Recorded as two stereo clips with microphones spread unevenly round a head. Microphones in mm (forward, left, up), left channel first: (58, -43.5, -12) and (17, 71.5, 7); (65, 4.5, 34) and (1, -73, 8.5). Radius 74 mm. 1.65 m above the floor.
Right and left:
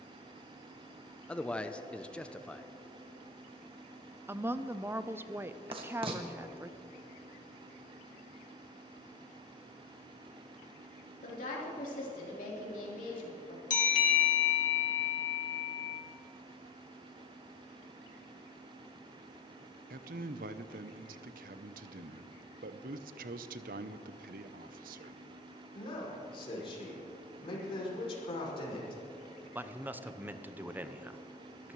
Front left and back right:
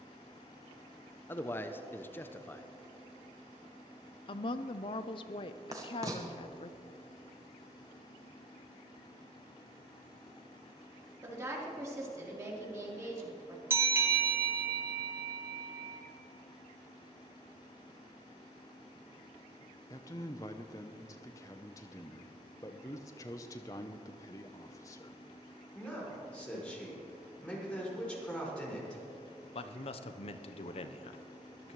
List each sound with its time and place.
1.3 s a man speaking: 15° left, 0.6 m
4.3 s a woman speaking: 45° left, 0.6 m
5.7 s writing: 160° left, 1.2 m
11.2 s a woman speaking: 70° right, 3.5 m
13.7 s a bell: 60° right, 2.5 m
19.9 s a man speaking: 120° left, 0.7 m
25.7 s a man speaking: 30° right, 6 m
29.6 s a man speaking: 40° left, 0.8 m